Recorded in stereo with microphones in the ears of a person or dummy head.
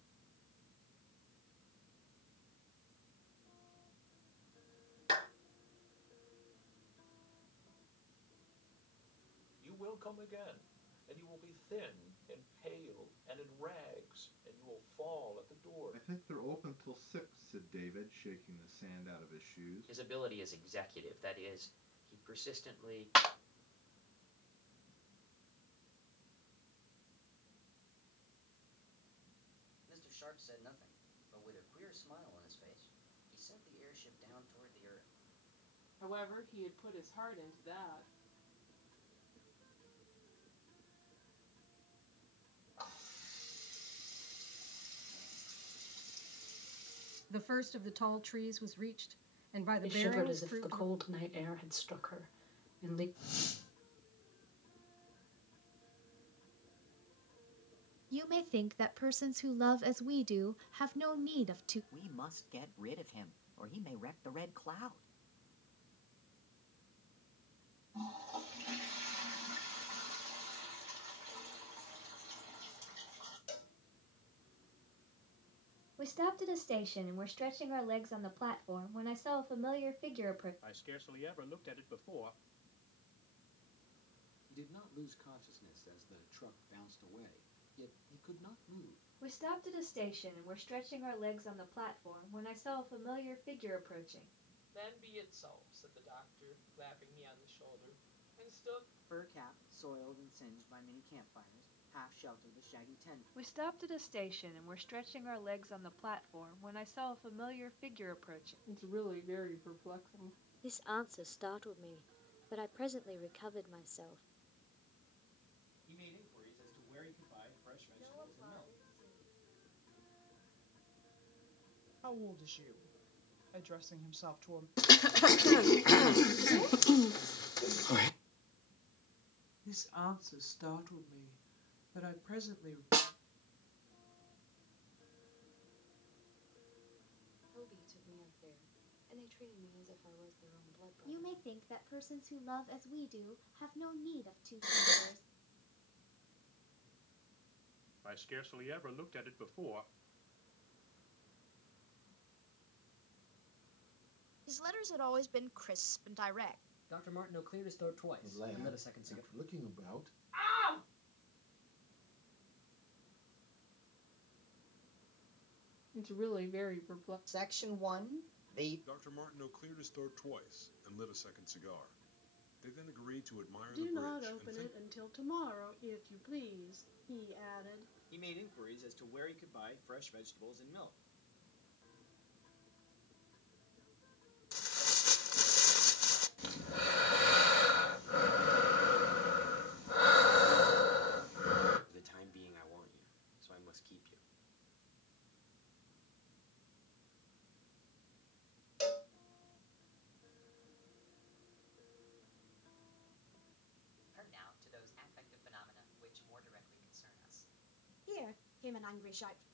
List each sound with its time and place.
5.1 s a clap: 30° right (ahead or behind), 4.5 m
9.6 s a man speaking: centre (ahead or behind), 5.5 m
15.9 s a man speaking: 40° right (ahead or behind), 1.9 m
19.9 s a man speaking: 5° right (ahead or behind), 4 m
23.1 s a clap: 5° right (ahead or behind), 1.4 m
29.9 s a man speaking: 5° left (ahead or behind), 6 m
36.0 s a woman speaking: 30° left (ahead or behind), 3.5 m
42.8 s a running tap: 10° left (ahead or behind), 5 m
47.3 s a woman speaking: 60° right (ahead or behind), 0.9 m
49.8 s a woman speaking: centre (ahead or behind), 4.5 m
53.1 s a whoosh: 80° left, 1.0 m
58.1 s a woman speaking: 65° right (ahead or behind), 0.5 m
61.9 s a man speaking: 35° left (ahead or behind), 1.0 m
67.9 s a toilet flushing: 20° right (ahead or behind), 5 m
73.5 s a cowbell: 40° left (ahead or behind), 2.5 m
76.0 s a woman speaking: 35° right (ahead or behind), 1.2 m
80.6 s a man speaking: 25° left (ahead or behind), 1.2 m
84.5 s a man speaking: 40° left (ahead or behind), 2.5 m
89.2 s a woman speaking: 5° right (ahead or behind), 2.5 m
94.7 s a woman speaking: 10° right (ahead or behind), 5.5 m
99.0 s a man speaking: 15° left (ahead or behind), 2.5 m
103.3 s a woman speaking: 10° right (ahead or behind), 0.9 m
108.7 s a woman speaking: 10° right (ahead or behind), 1.6 m
110.6 s a woman speaking: 5° left (ahead or behind), 0.6 m
115.9 s a man speaking: 20° right (ahead or behind), 4.5 m
117.9 s a woman speaking: 5° left (ahead or behind), 6 m
122.0 s a woman speaking: 40° right (ahead or behind), 1.2 m
124.8 s throat clearing: 25° left (ahead or behind), 0.5 m
129.7 s a woman speaking: 60° left (ahead or behind), 3.5 m
132.9 s a snare drum: 20° right (ahead or behind), 1.3 m
137.5 s a woman speaking: centre (ahead or behind), 4.5 m
141.1 s a woman speaking: 35° left (ahead or behind), 3 m
144.6 s a gasp: 55° left (ahead or behind), 2.5 m
148.0 s a man speaking: 10° right (ahead or behind), 1.0 m
154.5 s a woman speaking: 85° right, 0.5 m
156.9 s a man speaking: 75° left (ahead or behind), 1.4 m
158.2 s a man speaking: 15° right (ahead or behind), 2.5 m
160.3 s a shout: 5° right (ahead or behind), 5 m
165.9 s a woman speaking: 5° right (ahead or behind), 1.2 m
167.3 s a man speaking: 20° right (ahead or behind), 1.6 m
168.9 s a man speaking: 75° left (ahead or behind), 1.2 m
173.7 s a woman speaking: 20° left (ahead or behind), 3 m
178.1 s a man speaking: 50° left (ahead or behind), 1.8 m
184.5 s tearing paper: 85° left, 0.9 m
186.4 s breathing: 55° left (ahead or behind), 2.5 m
191.9 s a man speaking: 45° left (ahead or behind), 2 m
198.8 s a cowbell: 5° right (ahead or behind), 2.5 m
204.1 s a man speaking: 5° left (ahead or behind), 6.5 m
208.1 s a woman speaking: 55° left (ahead or behind), 2 m